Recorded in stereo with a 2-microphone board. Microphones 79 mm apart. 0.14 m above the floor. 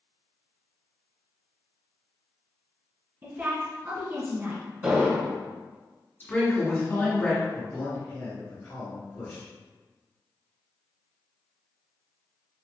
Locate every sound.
3.2 s a woman speaking: 30° right (ahead or behind), 1.4 m
4.8 s an explosion: 15° right (ahead or behind), 1.1 m
6.2 s a woman speaking: 25° left (ahead or behind), 1.4 m
7.5 s a man speaking: 35° left (ahead or behind), 1.6 m